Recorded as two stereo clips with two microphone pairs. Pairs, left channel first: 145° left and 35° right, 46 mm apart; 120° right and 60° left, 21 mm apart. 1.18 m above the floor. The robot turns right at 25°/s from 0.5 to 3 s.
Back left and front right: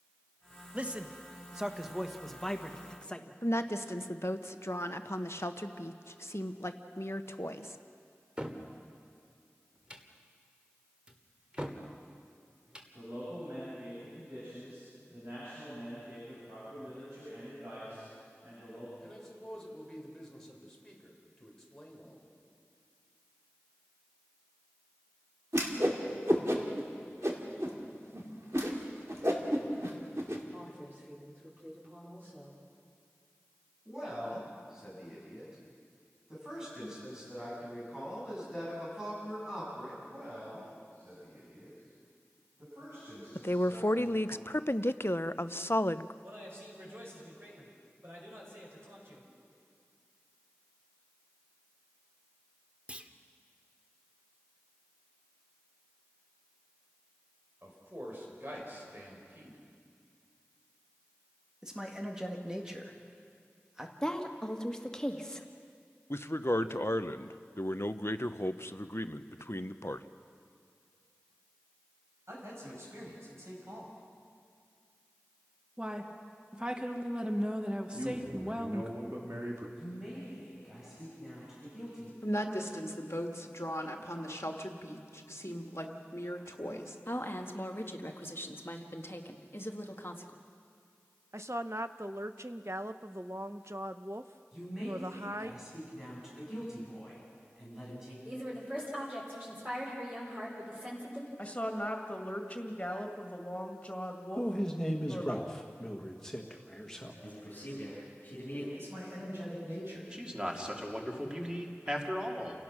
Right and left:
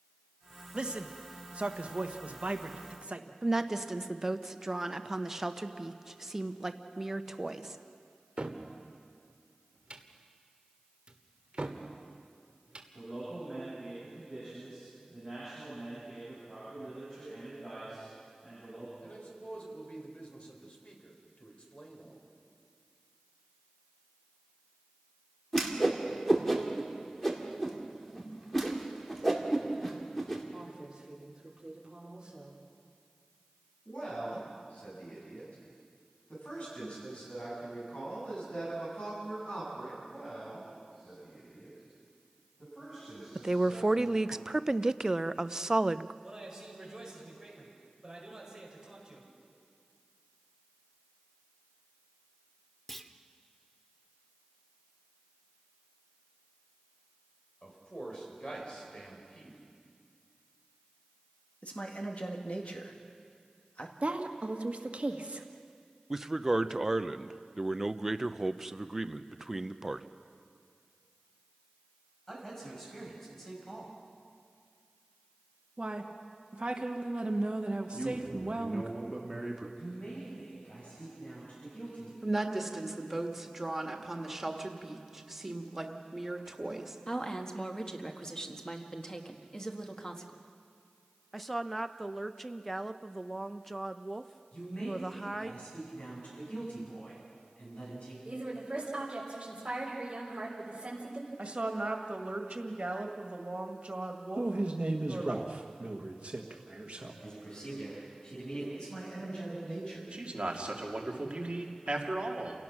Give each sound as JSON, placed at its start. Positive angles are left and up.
{"t": 0.7, "sound": "a man speaking", "azimuth_deg": 20, "distance_m": 1.2}
{"t": 3.4, "sound": "a woman speaking", "azimuth_deg": 135, "distance_m": 1.0}
{"t": 8.4, "sound": "a cupboard door", "azimuth_deg": 30, "distance_m": 1.5}
{"t": 12.9, "sound": "a man speaking", "azimuth_deg": -65, "distance_m": 9.5}
{"t": 19.0, "sound": "a man speaking", "azimuth_deg": -140, "distance_m": 4.0}
{"t": 25.5, "sound": "a whoosh", "azimuth_deg": -35, "distance_m": 2.0}
{"t": 30.5, "sound": "a woman speaking", "azimuth_deg": 5, "distance_m": 3.5}
{"t": 33.9, "sound": "a man speaking", "azimuth_deg": -115, "distance_m": 8.0}
{"t": 40.0, "sound": "a man speaking", "azimuth_deg": -50, "distance_m": 9.5}
{"t": 43.4, "sound": "a woman speaking", "azimuth_deg": 125, "distance_m": 0.5}
{"t": 46.2, "sound": "a man speaking", "azimuth_deg": -10, "distance_m": 5.5}
{"t": 52.9, "sound": "a clunk", "azimuth_deg": -50, "distance_m": 0.8}
{"t": 57.6, "sound": "a man speaking", "azimuth_deg": -75, "distance_m": 5.0}
{"t": 61.6, "sound": "a man speaking", "azimuth_deg": -115, "distance_m": 1.8}
{"t": 64.0, "sound": "a woman speaking", "azimuth_deg": 70, "distance_m": 1.5}
{"t": 66.1, "sound": "a man speaking", "azimuth_deg": 135, "distance_m": 0.7}
{"t": 72.3, "sound": "a man speaking", "azimuth_deg": -40, "distance_m": 6.0}
{"t": 75.8, "sound": "a woman speaking", "azimuth_deg": 30, "distance_m": 1.3}
{"t": 77.9, "sound": "a man speaking", "azimuth_deg": -30, "distance_m": 3.0}
{"t": 79.8, "sound": "a woman speaking", "azimuth_deg": -120, "distance_m": 8.0}
{"t": 82.2, "sound": "a woman speaking", "azimuth_deg": 140, "distance_m": 1.8}
{"t": 87.1, "sound": "a woman speaking", "azimuth_deg": 180, "distance_m": 1.5}
{"t": 91.3, "sound": "a woman speaking", "azimuth_deg": -35, "distance_m": 0.5}
{"t": 94.5, "sound": "a woman speaking", "azimuth_deg": -120, "distance_m": 9.5}
{"t": 98.2, "sound": "a woman speaking", "azimuth_deg": 15, "distance_m": 3.5}
{"t": 101.4, "sound": "a woman speaking", "azimuth_deg": 85, "distance_m": 1.9}
{"t": 104.4, "sound": "a man speaking", "azimuth_deg": 65, "distance_m": 1.5}
{"t": 107.2, "sound": "a man speaking", "azimuth_deg": -170, "distance_m": 9.5}
{"t": 108.8, "sound": "a man speaking", "azimuth_deg": -70, "distance_m": 7.0}
{"t": 110.1, "sound": "a man speaking", "azimuth_deg": 30, "distance_m": 2.5}